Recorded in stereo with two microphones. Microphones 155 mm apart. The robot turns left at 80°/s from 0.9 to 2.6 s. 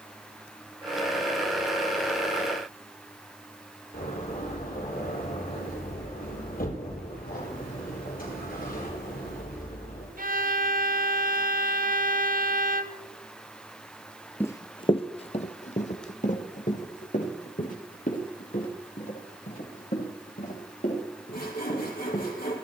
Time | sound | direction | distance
3.9 | a door slam | 85° left | 9.5 m
10.2 | a violin | 70° right (ahead or behind) | 0.8 m
14.4 | running footsteps | 15° left (ahead or behind) | 0.6 m
21.3 | sawing | 85° left | 4.5 m